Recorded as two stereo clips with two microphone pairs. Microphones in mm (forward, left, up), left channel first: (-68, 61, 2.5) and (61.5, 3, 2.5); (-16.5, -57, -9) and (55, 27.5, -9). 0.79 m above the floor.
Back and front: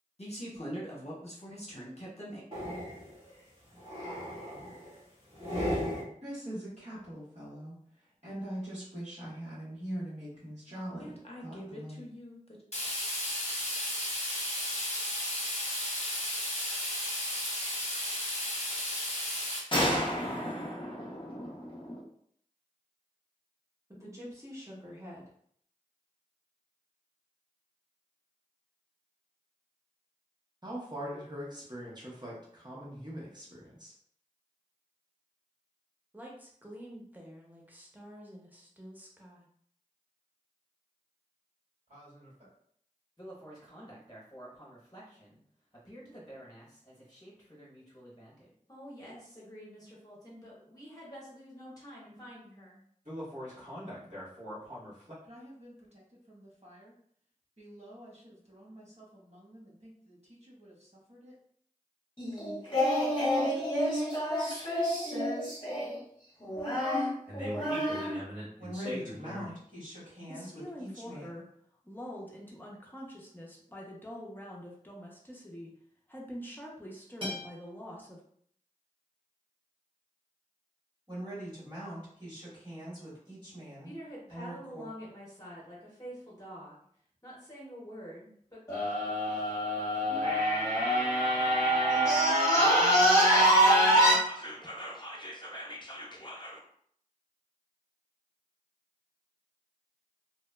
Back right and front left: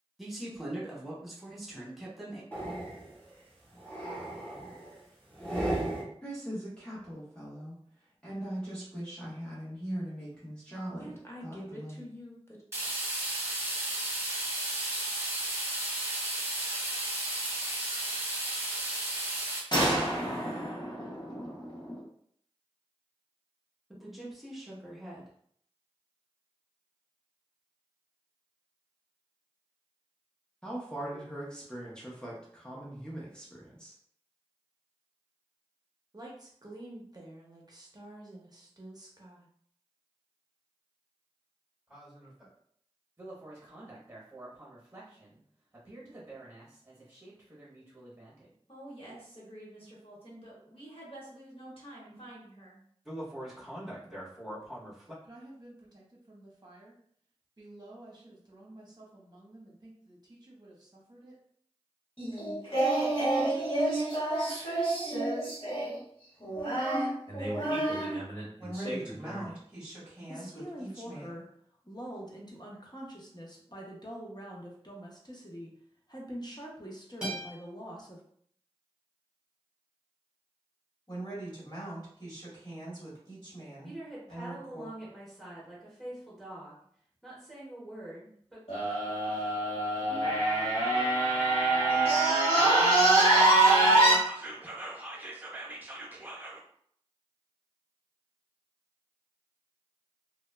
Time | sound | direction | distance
0.2 | a man speaking | 140° left | 0.7 m
2.5 | breathing | 60° right | 1.5 m
6.2 | a woman speaking | 50° right | 1.1 m
11.0 | a woman speaking | 175° left | 0.6 m
12.7 | frying | 115° left | 0.7 m
19.7 | a gunshot | 165° right | 0.5 m
23.9 | a woman speaking | 35° right | 0.7 m
30.6 | a man speaking | 55° right | 0.5 m
36.1 | a woman speaking | 50° left | 0.5 m
41.9 | a man speaking | 35° right | 1.8 m
43.2 | a man speaking | 105° left | 0.7 m
48.7 | a woman speaking | 145° right | 1.0 m
53.0 | a man speaking | 40° right | 1.4 m
55.2 | a woman speaking | 5° left | 0.8 m
62.2 | singing | 155° right | 1.1 m
67.3 | a man speaking | 90° right | 1.3 m
68.6 | a woman speaking | 30° right | 1.6 m
70.3 | a woman speaking | 140° right | 0.5 m
77.2 | a guitar | 30° right | 1.3 m
81.1 | a woman speaking | 80° right | 1.4 m
83.8 | a woman speaking | 145° left | 0.8 m
88.7 | a scream | 140° right | 1.2 m
94.2 | whispering | 115° left | 0.5 m